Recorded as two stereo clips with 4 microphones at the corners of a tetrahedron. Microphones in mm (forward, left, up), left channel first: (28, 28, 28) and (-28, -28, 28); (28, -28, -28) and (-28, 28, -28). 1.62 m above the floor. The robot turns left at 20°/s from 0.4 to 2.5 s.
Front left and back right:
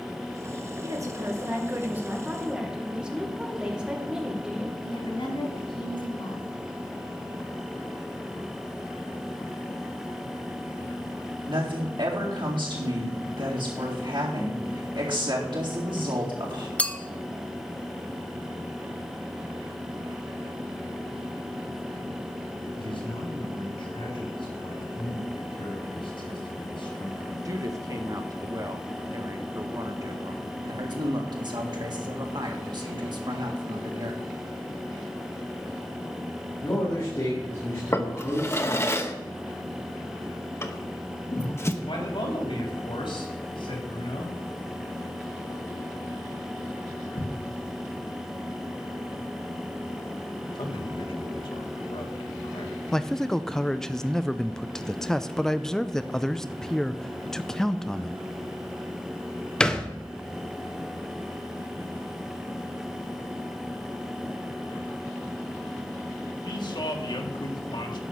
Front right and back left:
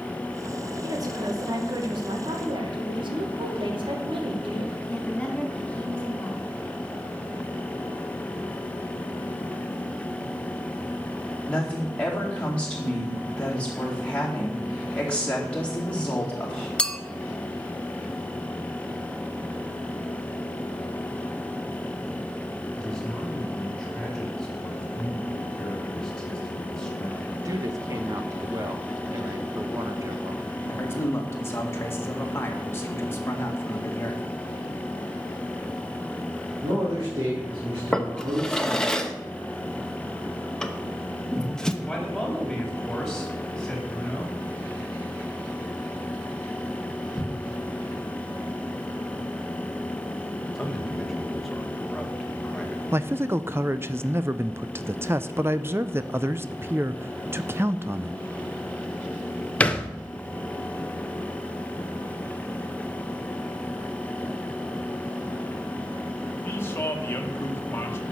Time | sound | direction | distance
0.8 | a woman speaking | straight behind | 2 m
4.8 | a woman speaking | 30° left | 3.5 m
11.5 | a woman speaking | 120° right | 4 m
16.8 | a clink | 10° left | 0.8 m
22.8 | a man speaking | 40° left | 4.5 m
27.4 | a woman speaking | straight behind | 1.4 m
30.6 | a man speaking | 105° right | 2.0 m
36.6 | a man speaking | 100° left | 4 m
37.9 | a drawer | 30° left | 0.9 m
41.8 | a man speaking | 40° left | 4 m
47.2 | ticking | 55° left | 2.5 m
50.5 | a man speaking | 45° left | 1.9 m
52.9 | a man speaking | 120° left | 0.5 m
59.6 | a thud | 15° right | 0.9 m
66.4 | a man speaking | 15° left | 1.6 m